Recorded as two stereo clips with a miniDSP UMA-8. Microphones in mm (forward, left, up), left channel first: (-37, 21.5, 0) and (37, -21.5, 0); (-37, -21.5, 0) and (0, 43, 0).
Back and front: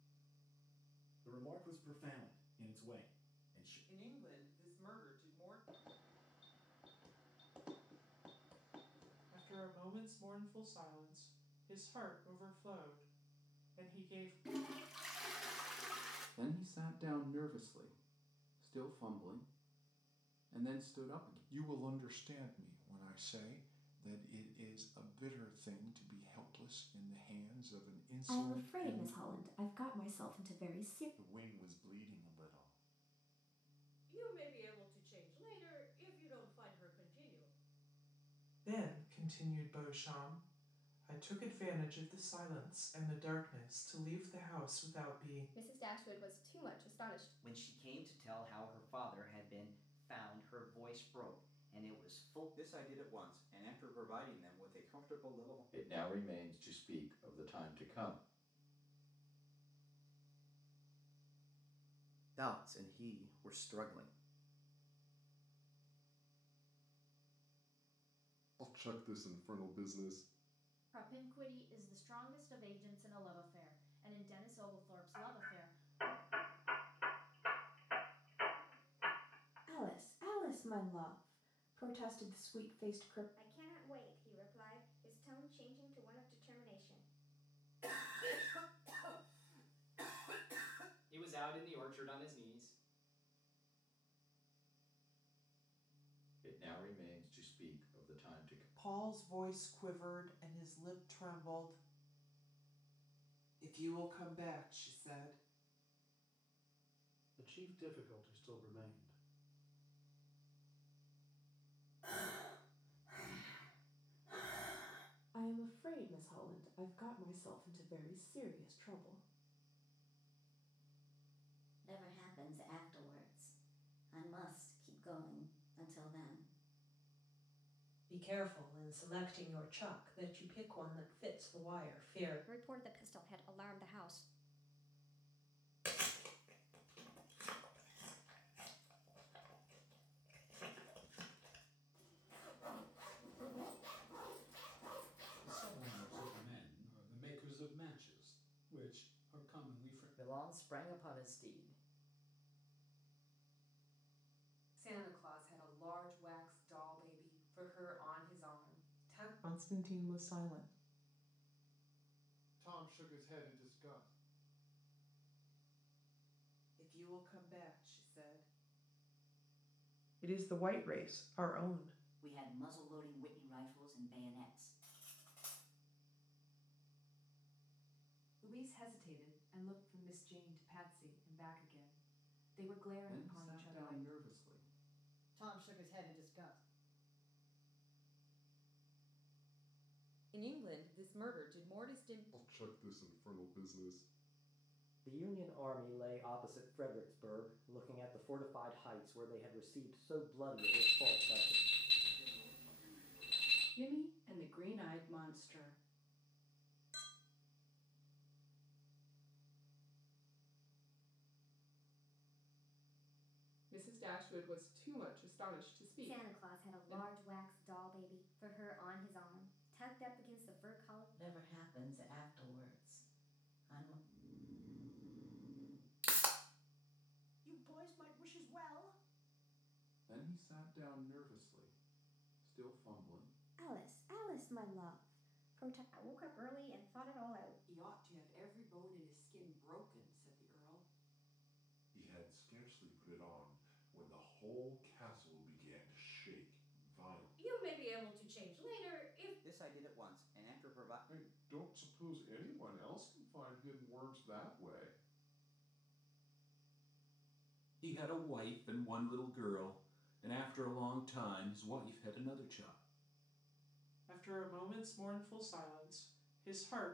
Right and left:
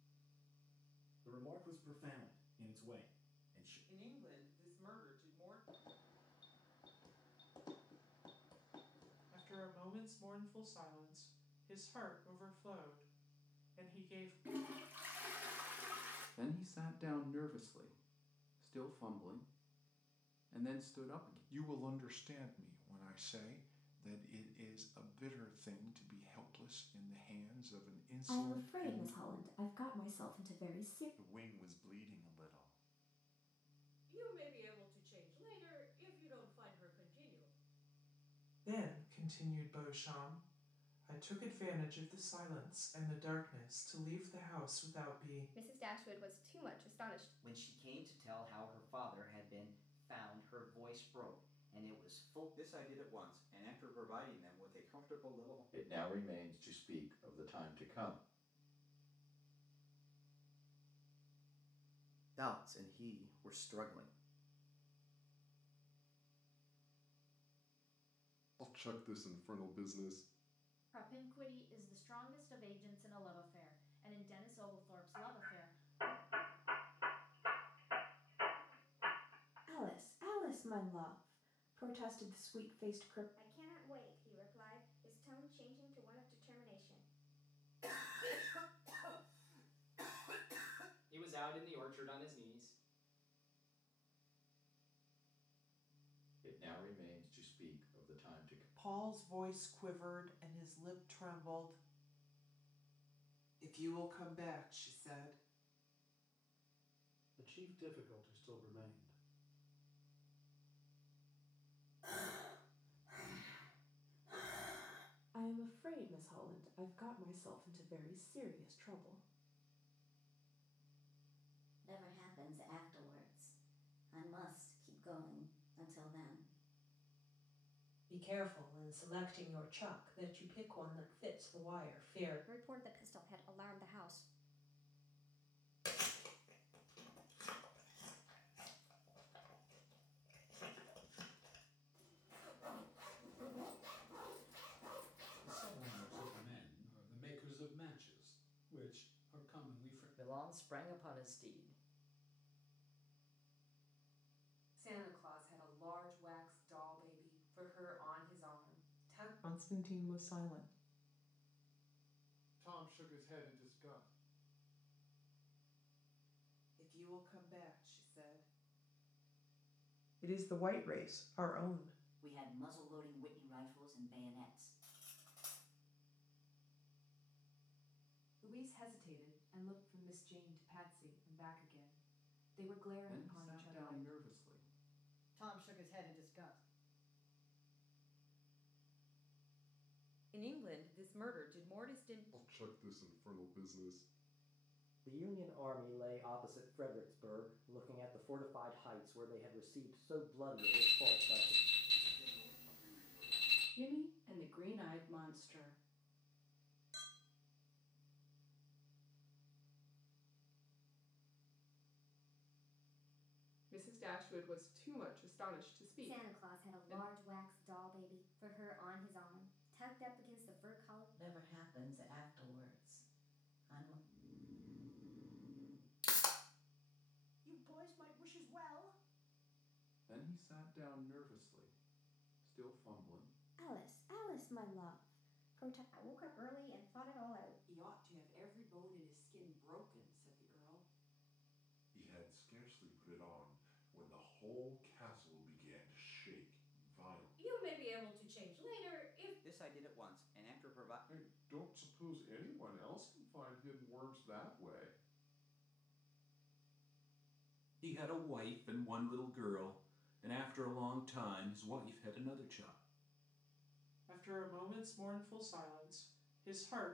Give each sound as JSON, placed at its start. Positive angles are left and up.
{"t": 1.2, "sound": "a man speaking", "azimuth_deg": 60, "distance_m": 1.9}
{"t": 3.9, "sound": "a woman speaking", "azimuth_deg": 85, "distance_m": 2.5}
{"t": 5.7, "sound": "keys jangling", "azimuth_deg": -110, "distance_m": 0.9}
{"t": 9.3, "sound": "a woman speaking", "azimuth_deg": -30, "distance_m": 1.7}
{"t": 14.4, "sound": "a toilet flushing", "azimuth_deg": 50, "distance_m": 0.6}
{"t": 16.4, "sound": "a man speaking", "azimuth_deg": -20, "distance_m": 0.9}
{"t": 21.5, "sound": "a man speaking", "azimuth_deg": -15, "distance_m": 0.7}
{"t": 28.3, "sound": "a woman speaking", "azimuth_deg": -120, "distance_m": 1.0}
{"t": 31.2, "sound": "a man speaking", "azimuth_deg": -25, "distance_m": 0.7}
{"t": 34.1, "sound": "a woman speaking", "azimuth_deg": 85, "distance_m": 2.5}
{"t": 38.6, "sound": "a woman speaking", "azimuth_deg": 45, "distance_m": 2.0}
{"t": 45.5, "sound": "a woman speaking", "azimuth_deg": 135, "distance_m": 0.7}
{"t": 47.4, "sound": "a man speaking", "azimuth_deg": 70, "distance_m": 1.1}
{"t": 52.6, "sound": "a man speaking", "azimuth_deg": 25, "distance_m": 1.5}
{"t": 55.7, "sound": "a man speaking", "azimuth_deg": 50, "distance_m": 2.0}
{"t": 62.4, "sound": "a man speaking", "azimuth_deg": 25, "distance_m": 0.6}
{"t": 68.6, "sound": "a man speaking", "azimuth_deg": -25, "distance_m": 0.7}
{"t": 70.9, "sound": "a woman speaking", "azimuth_deg": -55, "distance_m": 0.8}
{"t": 75.1, "sound": "hammering", "azimuth_deg": 55, "distance_m": 2.5}
{"t": 79.7, "sound": "a woman speaking", "azimuth_deg": 100, "distance_m": 2.5}
{"t": 83.4, "sound": "a woman speaking", "azimuth_deg": 75, "distance_m": 2.5}
{"t": 87.8, "sound": "a cough", "azimuth_deg": 30, "distance_m": 1.6}
{"t": 91.1, "sound": "a man speaking", "azimuth_deg": 60, "distance_m": 3.0}
{"t": 96.4, "sound": "a man speaking", "azimuth_deg": 55, "distance_m": 2.5}
{"t": 98.8, "sound": "a woman speaking", "azimuth_deg": 125, "distance_m": 0.9}
{"t": 103.6, "sound": "a woman speaking", "azimuth_deg": -30, "distance_m": 2.0}
{"t": 107.4, "sound": "a man speaking", "azimuth_deg": 50, "distance_m": 3.0}
{"t": 112.0, "sound": "a gasp", "azimuth_deg": 75, "distance_m": 1.4}
{"t": 115.3, "sound": "a woman speaking", "azimuth_deg": 115, "distance_m": 0.7}
{"t": 121.8, "sound": "a woman speaking", "azimuth_deg": 70, "distance_m": 1.1}
{"t": 128.1, "sound": "a woman speaking", "azimuth_deg": 65, "distance_m": 3.0}
{"t": 132.5, "sound": "a woman speaking", "azimuth_deg": 50, "distance_m": 0.5}
{"t": 135.8, "sound": "chewing", "azimuth_deg": -95, "distance_m": 1.0}
{"t": 141.9, "sound": "a zipper", "azimuth_deg": 85, "distance_m": 2.5}
{"t": 145.4, "sound": "a man speaking", "azimuth_deg": -60, "distance_m": 1.2}
{"t": 150.2, "sound": "a man speaking", "azimuth_deg": 130, "distance_m": 0.7}
{"t": 154.8, "sound": "a woman speaking", "azimuth_deg": 50, "distance_m": 2.5}
{"t": 159.4, "sound": "a woman speaking", "azimuth_deg": -75, "distance_m": 0.7}
{"t": 162.6, "sound": "a man speaking", "azimuth_deg": 0, "distance_m": 1.7}
{"t": 166.8, "sound": "a woman speaking", "azimuth_deg": 45, "distance_m": 1.8}
{"t": 170.2, "sound": "a woman speaking", "azimuth_deg": -140, "distance_m": 0.7}
{"t": 172.2, "sound": "a man speaking", "azimuth_deg": 70, "distance_m": 2.5}
{"t": 174.8, "sound": "cutlery clinking", "azimuth_deg": 85, "distance_m": 2.5}
{"t": 178.4, "sound": "a woman speaking", "azimuth_deg": 65, "distance_m": 3.0}
{"t": 183.1, "sound": "a man speaking", "azimuth_deg": -10, "distance_m": 1.2}
{"t": 185.4, "sound": "a man speaking", "azimuth_deg": -10, "distance_m": 1.3}
{"t": 190.3, "sound": "a woman speaking", "azimuth_deg": -5, "distance_m": 0.7}
{"t": 192.3, "sound": "a man speaking", "azimuth_deg": 100, "distance_m": 1.0}
{"t": 195.1, "sound": "a man speaking", "azimuth_deg": 50, "distance_m": 0.6}
{"t": 200.6, "sound": "a rattle", "azimuth_deg": 75, "distance_m": 2.0}
{"t": 203.8, "sound": "a woman speaking", "azimuth_deg": 95, "distance_m": 2.0}
{"t": 206.9, "sound": "a clink", "azimuth_deg": 30, "distance_m": 0.7}
{"t": 213.7, "sound": "a woman speaking", "azimuth_deg": -20, "distance_m": 1.2}
{"t": 216.0, "sound": "a woman speaking", "azimuth_deg": 75, "distance_m": 1.2}
{"t": 221.2, "sound": "a woman speaking", "azimuth_deg": 35, "distance_m": 2.0}
{"t": 224.0, "sound": "snoring", "azimuth_deg": -10, "distance_m": 1.1}
{"t": 226.0, "sound": "a pop", "azimuth_deg": -100, "distance_m": 0.7}
{"t": 227.4, "sound": "a woman speaking", "azimuth_deg": 60, "distance_m": 1.7}
{"t": 230.1, "sound": "a man speaking", "azimuth_deg": -15, "distance_m": 1.6}
{"t": 233.6, "sound": "a woman speaking", "azimuth_deg": -85, "distance_m": 0.7}
{"t": 235.9, "sound": "a woman speaking", "azimuth_deg": -95, "distance_m": 1.2}
{"t": 237.7, "sound": "a woman speaking", "azimuth_deg": 60, "distance_m": 3.0}
{"t": 241.9, "sound": "a man speaking", "azimuth_deg": 10, "distance_m": 1.3}
{"t": 247.4, "sound": "a woman speaking", "azimuth_deg": 55, "distance_m": 3.0}
{"t": 249.4, "sound": "a man speaking", "azimuth_deg": -40, "distance_m": 0.7}
{"t": 251.1, "sound": "a man speaking", "azimuth_deg": 0, "distance_m": 1.5}
{"t": 257.8, "sound": "a man speaking", "azimuth_deg": 115, "distance_m": 1.1}
{"t": 264.1, "sound": "a woman speaking", "azimuth_deg": 65, "distance_m": 1.6}